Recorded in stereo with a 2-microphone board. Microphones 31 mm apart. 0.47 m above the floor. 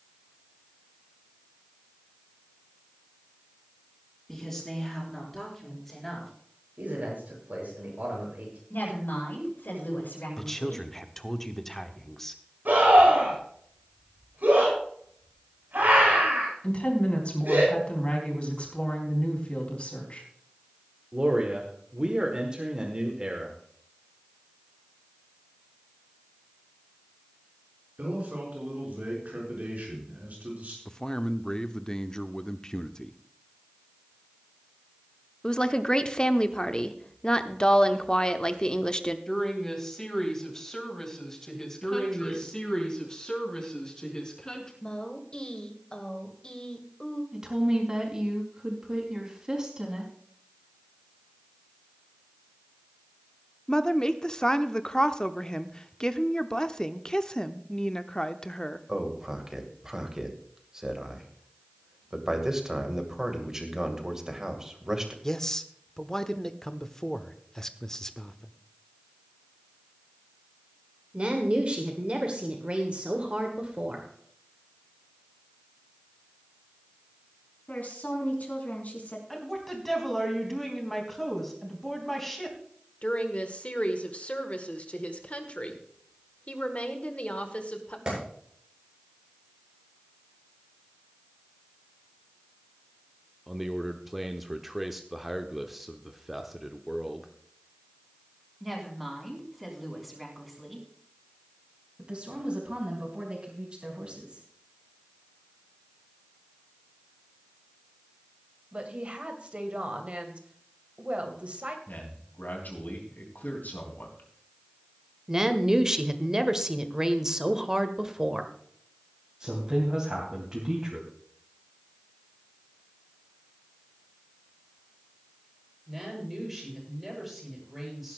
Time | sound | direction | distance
4.3 | a woman speaking | 15° left (ahead or behind) | 6 m
6.8 | a man speaking | 55° right (ahead or behind) | 8.5 m
8.7 | a woman speaking | 80° left | 8 m
10.4 | a woman speaking | 10° left (ahead or behind) | 1.2 m
12.7 | a scream | 70° right (ahead or behind) | 9 m
16.6 | a woman speaking | 45° left (ahead or behind) | 4 m
21.1 | a man speaking | 25° right (ahead or behind) | 1.7 m
28.0 | a man speaking | 50° right (ahead or behind) | 6.5 m
30.9 | a man speaking | 20° left (ahead or behind) | 0.7 m
35.4 | a woman speaking | 25° left (ahead or behind) | 0.9 m
39.3 | a woman speaking | 15° left (ahead or behind) | 3 m
41.8 | a woman speaking | 20° left (ahead or behind) | 5 m
44.8 | a woman speaking | 30° left (ahead or behind) | 2 m
47.3 | a woman speaking | 25° right (ahead or behind) | 4.5 m
53.7 | a woman speaking | 20° left (ahead or behind) | 0.7 m
58.9 | a man speaking | 20° right (ahead or behind) | 2.5 m
65.2 | a man speaking | 20° left (ahead or behind) | 1.0 m
71.1 | a woman speaking | 35° right (ahead or behind) | 1.7 m
77.7 | a woman speaking | 55° left (ahead or behind) | 4 m
79.3 | a woman speaking | 10° left (ahead or behind) | 3.5 m
83.0 | a woman speaking | 45° left (ahead or behind) | 1.8 m
88.1 | a clap | 30° right (ahead or behind) | 10 m
93.5 | a man speaking | 5° right (ahead or behind) | 0.8 m
98.6 | a woman speaking | 5° right (ahead or behind) | 5 m
102.0 | a woman speaking | 40° right (ahead or behind) | 4 m
108.7 | a woman speaking | 40° right (ahead or behind) | 2.5 m
111.9 | a man speaking | 70° left (ahead or behind) | 4 m
115.3 | a woman speaking | 20° right (ahead or behind) | 1.4 m
119.4 | a woman speaking | 20° right (ahead or behind) | 3 m
125.9 | a woman speaking | 5° right (ahead or behind) | 9 m